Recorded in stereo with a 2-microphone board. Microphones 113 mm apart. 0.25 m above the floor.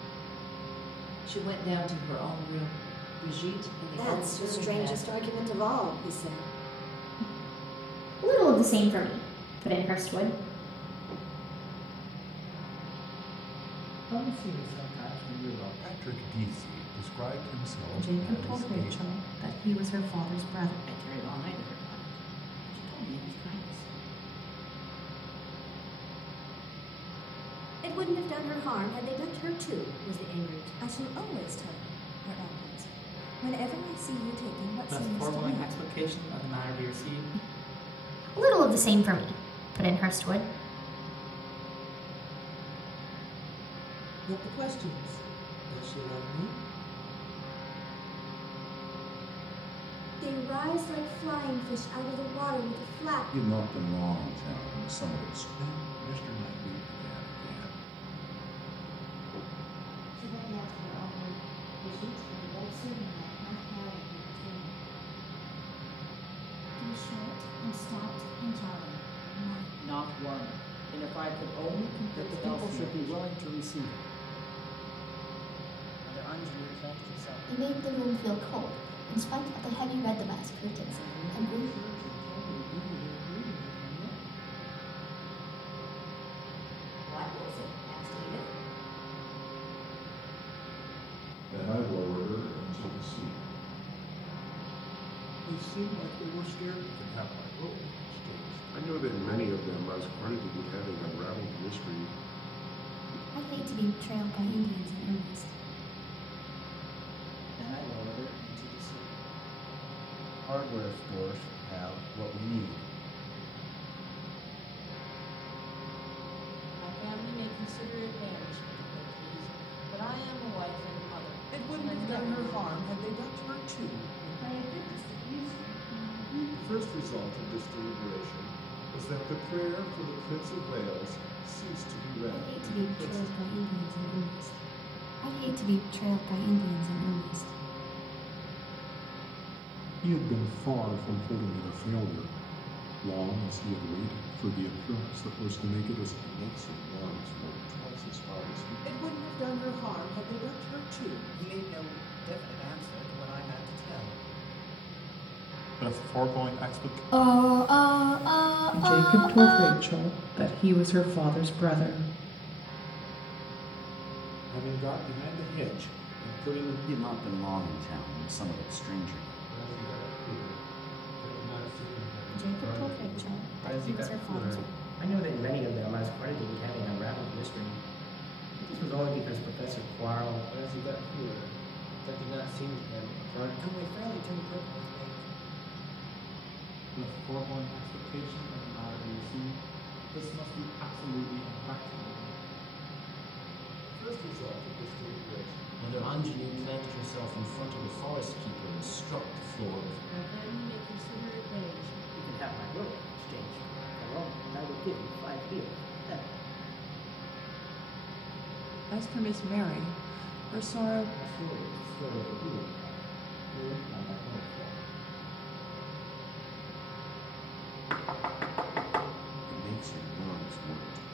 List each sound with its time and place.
1.3 s a woman speaking: 45° left (ahead or behind), 3.5 m
4.0 s a woman speaking: 45° left (ahead or behind), 3 m
7.2 s a woman speaking: 25° left (ahead or behind), 4 m
14.1 s a man speaking: 15° left (ahead or behind), 4.5 m
15.8 s a man speaking: centre (ahead or behind), 1.2 m
17.9 s a woman speaking: 25° right (ahead or behind), 2 m
20.9 s a man speaking: 15° left (ahead or behind), 4.5 m
27.8 s a woman speaking: 20° right (ahead or behind), 2.5 m
30.8 s a woman speaking: 20° left (ahead or behind), 1.6 m
34.9 s a man speaking: 20° right (ahead or behind), 2.5 m
37.3 s a woman speaking: 20° right (ahead or behind), 1.4 m
44.3 s a woman speaking: 65° left (ahead or behind), 3.5 m
50.2 s a woman speaking: 30° right (ahead or behind), 3.5 m
53.3 s a man speaking: 5° right (ahead or behind), 3 m
55.6 s a man speaking: 20° left (ahead or behind), 1.7 m
60.1 s a woman speaking: 55° left (ahead or behind), 5.5 m
66.8 s a woman speaking: 35° left (ahead or behind), 1.8 m
69.8 s a woman speaking: 20° left (ahead or behind), 5 m
72.2 s a man speaking: 25° left (ahead or behind), 1.6 m
76.0 s a woman speaking: 30° left (ahead or behind), 1.1 m
77.5 s a woman speaking: 40° left (ahead or behind), 1.8 m
80.8 s a woman speaking: 20° left (ahead or behind), 3 m
87.1 s a woman speaking: 10° left (ahead or behind), 4 m
91.5 s a man speaking: 35° left (ahead or behind), 5 m
95.5 s a man speaking: 45° left (ahead or behind), 4 m
96.8 s a man speaking: 45° left (ahead or behind), 2.5 m
98.7 s a man speaking: 10° left (ahead or behind), 3 m
103.3 s a woman speaking: 20° left (ahead or behind), 1.5 m
107.6 s a man speaking: 35° left (ahead or behind), 4.5 m
110.5 s a man speaking: 20° right (ahead or behind), 1.0 m
116.8 s a woman speaking: 35° left (ahead or behind), 1.8 m
121.5 s a woman speaking: 20° left (ahead or behind), 1.3 m
124.4 s a woman speaking: 10° left (ahead or behind), 3.5 m
126.5 s a man speaking: 30° right (ahead or behind), 2.5 m
132.3 s a woman speaking: 55° left (ahead or behind), 3.5 m
135.2 s a woman speaking: 50° left (ahead or behind), 1.4 m
140.0 s a man speaking: 20° left (ahead or behind), 2 m
146.2 s a man speaking: 35° left (ahead or behind), 4 m
148.8 s a woman speaking: 35° left (ahead or behind), 3 m
151.3 s a man speaking: 20° right (ahead or behind), 1.5 m
155.8 s a man speaking: 25° left (ahead or behind), 1.1 m
157.1 s singing: 55° left (ahead or behind), 1.1 m
158.7 s a woman speaking: 15° left (ahead or behind), 3.5 m
164.5 s a man speaking: 40° left (ahead or behind), 4.5 m
166.9 s a man speaking: 15° right (ahead or behind), 1.4 m
169.5 s a man speaking: 40° left (ahead or behind), 2 m
172.3 s a woman speaking: 25° right (ahead or behind), 1.5 m
173.6 s a man speaking: 25° right (ahead or behind), 1.2 m
175.0 s a man speaking: 25° right (ahead or behind), 3.5 m
180.5 s a man speaking: 50° left (ahead or behind), 4 m
183.6 s a man speaking: 20° right (ahead or behind), 1.6 m
186.9 s a man speaking: 10° left (ahead or behind), 2.5 m
193.9 s a man speaking: 30° right (ahead or behind), 4 m
195.8 s a woman speaking: 55° left (ahead or behind), 2.5 m
200.1 s a woman speaking: 40° right (ahead or behind), 2.5 m
202.2 s a man speaking: 15° right (ahead or behind), 2.5 m
208.9 s a woman speaking: 5° left (ahead or behind), 1.4 m
211.2 s a man speaking: 60° left (ahead or behind), 3.5 m
217.9 s knocking: 15° left (ahead or behind), 1.6 m
219.5 s a man speaking: 25° left (ahead or behind), 2 m